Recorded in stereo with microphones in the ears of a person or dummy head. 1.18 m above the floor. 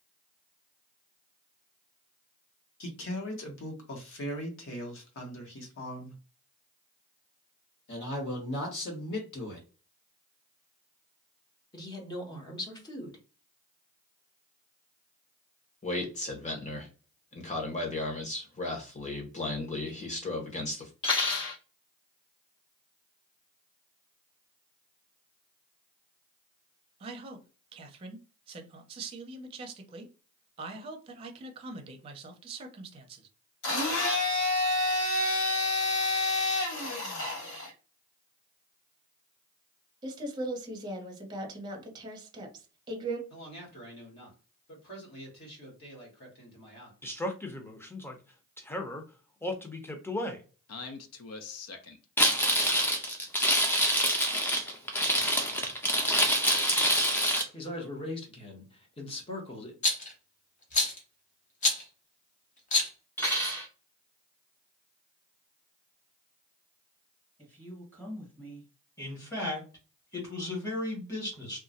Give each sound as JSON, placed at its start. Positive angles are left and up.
{"t": 2.8, "sound": "a man speaking", "side_deg": 70, "distance_m": 1.0}
{"t": 7.9, "sound": "a man speaking", "side_deg": 60, "distance_m": 1.8}
{"t": 11.7, "sound": "a woman speaking", "side_deg": 20, "distance_m": 0.9}
{"t": 15.8, "sound": "a man speaking", "side_deg": 35, "distance_m": 0.8}
{"t": 21.0, "sound": "cutlery clinking", "side_deg": 25, "distance_m": 1.3}
{"t": 27.0, "sound": "a man speaking", "side_deg": -30, "distance_m": 0.7}
{"t": 33.6, "sound": "a blender", "side_deg": 70, "distance_m": 1.3}
{"t": 40.0, "sound": "a woman speaking", "side_deg": -25, "distance_m": 0.8}
{"t": 43.3, "sound": "a man speaking", "side_deg": 50, "distance_m": 1.8}
{"t": 47.0, "sound": "a man speaking", "side_deg": 15, "distance_m": 0.5}
{"t": 50.7, "sound": "a man speaking", "side_deg": 75, "distance_m": 0.6}
{"t": 52.2, "sound": "crumpling", "side_deg": 15, "distance_m": 0.5}
{"t": 57.5, "sound": "a man speaking", "side_deg": 30, "distance_m": 1.0}
{"t": 59.8, "sound": "a rattle", "side_deg": 35, "distance_m": 0.8}
{"t": 63.2, "sound": "cutlery clinking", "side_deg": 10, "distance_m": 1.4}
{"t": 67.4, "sound": "a woman speaking", "side_deg": 10, "distance_m": 1.9}
{"t": 69.0, "sound": "a man speaking", "side_deg": 15, "distance_m": 1.8}